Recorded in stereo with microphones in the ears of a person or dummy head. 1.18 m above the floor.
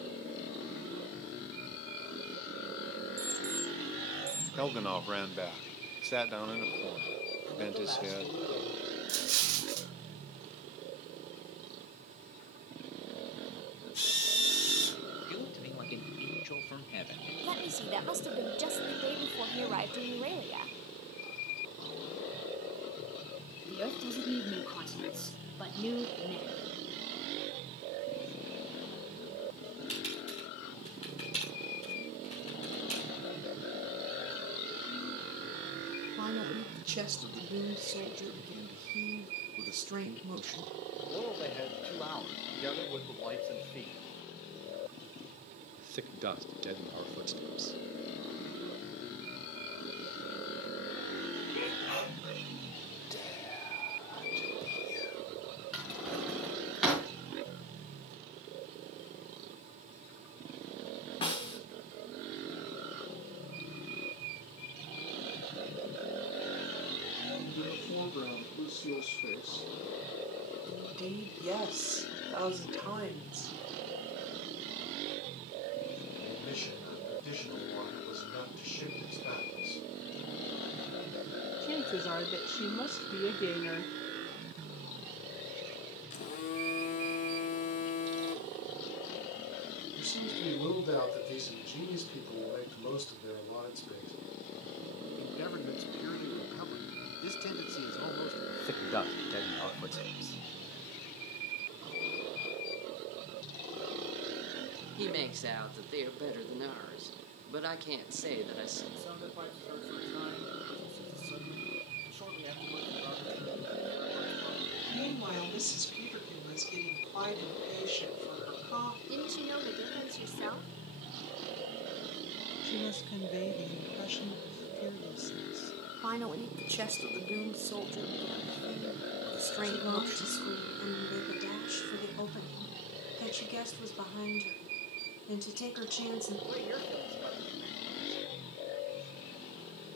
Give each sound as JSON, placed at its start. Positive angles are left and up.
{"t": 3.2, "sound": "an alarm clock", "side_deg": -20, "distance_m": 4.5}
{"t": 4.6, "sound": "a man speaking", "side_deg": 5, "distance_m": 0.5}
{"t": 7.5, "sound": "a man speaking", "side_deg": 85, "distance_m": 4.0}
{"t": 9.1, "sound": "an explosion", "side_deg": -70, "distance_m": 1.0}
{"t": 13.9, "sound": "a drill", "side_deg": 55, "distance_m": 9.0}
{"t": 15.3, "sound": "a man speaking", "side_deg": 55, "distance_m": 0.8}
{"t": 17.4, "sound": "a woman speaking", "side_deg": -40, "distance_m": 0.7}
{"t": 23.6, "sound": "a woman speaking", "side_deg": 10, "distance_m": 1.3}
{"t": 29.9, "sound": "typing on a keyboard", "side_deg": 30, "distance_m": 3.0}
{"t": 36.2, "sound": "a man speaking", "side_deg": -40, "distance_m": 0.9}
{"t": 41.1, "sound": "a man speaking", "side_deg": 10, "distance_m": 0.9}
{"t": 45.8, "sound": "a man speaking", "side_deg": -35, "distance_m": 0.8}
{"t": 51.5, "sound": "a sneeze", "side_deg": 80, "distance_m": 4.5}
{"t": 53.1, "sound": "whispering", "side_deg": 25, "distance_m": 1.7}
{"t": 55.7, "sound": "a drawer", "side_deg": -5, "distance_m": 4.5}
{"t": 61.2, "sound": "a snare drum", "side_deg": 25, "distance_m": 1.2}
{"t": 67.4, "sound": "a woman speaking", "side_deg": 65, "distance_m": 1.9}
{"t": 70.7, "sound": "a woman speaking", "side_deg": -10, "distance_m": 4.5}
{"t": 76.2, "sound": "a man speaking", "side_deg": 75, "distance_m": 5.5}
{"t": 81.6, "sound": "a woman speaking", "side_deg": 15, "distance_m": 0.7}
{"t": 86.1, "sound": "a phone buzzing", "side_deg": 45, "distance_m": 0.6}
{"t": 90.0, "sound": "a man speaking", "side_deg": 75, "distance_m": 5.5}
{"t": 95.2, "sound": "a man speaking", "side_deg": 75, "distance_m": 0.8}
{"t": 98.5, "sound": "a man speaking", "side_deg": 10, "distance_m": 0.8}
{"t": 105.0, "sound": "a woman speaking", "side_deg": -55, "distance_m": 1.4}
{"t": 109.0, "sound": "a man speaking", "side_deg": -35, "distance_m": 1.8}
{"t": 114.9, "sound": "a woman speaking", "side_deg": 60, "distance_m": 9.5}
{"t": 119.1, "sound": "a woman speaking", "side_deg": -70, "distance_m": 1.0}
{"t": 122.6, "sound": "a woman speaking", "side_deg": 40, "distance_m": 1.0}
{"t": 126.0, "sound": "a man speaking", "side_deg": -15, "distance_m": 1.0}
{"t": 129.6, "sound": "a woman speaking", "side_deg": 70, "distance_m": 3.0}
{"t": 136.5, "sound": "a man speaking", "side_deg": -50, "distance_m": 2.0}